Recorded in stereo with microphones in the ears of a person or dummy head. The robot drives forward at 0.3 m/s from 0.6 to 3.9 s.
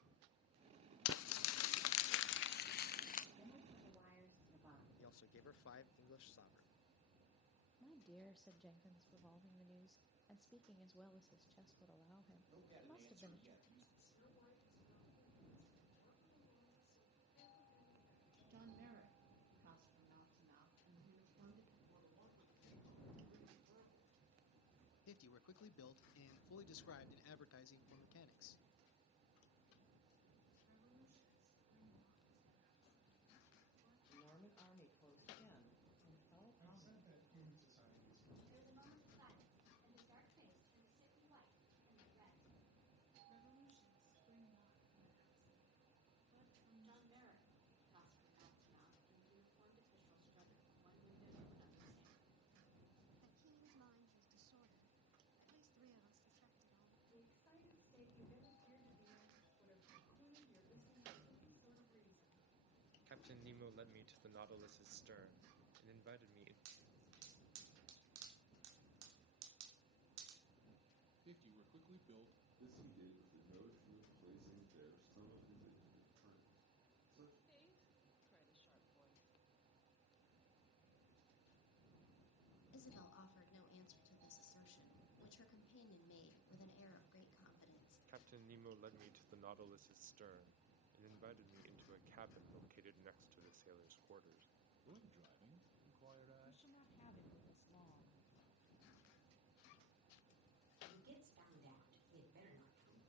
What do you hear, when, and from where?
1.1 s crumpling: 65° left (ahead or behind), 0.6 m; by 3.2 s 45° left (ahead or behind), 0.7 m
3.3 s a woman speaking: 15° right (ahead or behind), 3 m
5.0 s a man speaking: 60° left (ahead or behind), 0.5 m
7.8 s a woman speaking: 10° left (ahead or behind), 0.7 m
12.5 s a man speaking: 25° right (ahead or behind), 5.5 m
13.9 s a woman speaking: 60° left (ahead or behind), 5 m
18.5 s a woman speaking: 55° right (ahead or behind), 1.8 m
21.9 s a man speaking: 60° right (ahead or behind), 6 m
25.1 s a man speaking: 75° left (ahead or behind), 0.6 m
30.6 s a woman speaking: 45° right (ahead or behind), 7 m
34.1 s a woman speaking: 10° left (ahead or behind), 1.6 m
36.6 s a man speaking: 15° right (ahead or behind), 8.5 m
38.5 s a woman speaking: 20° right (ahead or behind), 4 m
43.3 s a woman speaking: 35° right (ahead or behind), 3 m
46.8 s a woman speaking: 25° right (ahead or behind), 4.5 m
53.2 s a woman speaking: 80° right, 1.0 m
57.1 s a woman speaking: 15° left (ahead or behind), 6 m
63.1 s a man speaking: 55° right (ahead or behind), 0.8 m
66.7 s a pop: 75° right (ahead or behind), 3 m
71.2 s a man speaking: 25° right (ahead or behind), 1.7 m
72.6 s a man speaking: 55° right (ahead or behind), 3 m
77.5 s a woman speaking: 10° left (ahead or behind), 1.9 m
82.7 s a woman speaking: 70° left (ahead or behind), 2 m
88.1 s a man speaking: 40° right (ahead or behind), 0.5 m
94.8 s a man speaking: 30° right (ahead or behind), 1.3 m
96.5 s a woman speaking: 35° left (ahead or behind), 0.7 m
100.8 s a woman speaking: 50° right (ahead or behind), 5.5 m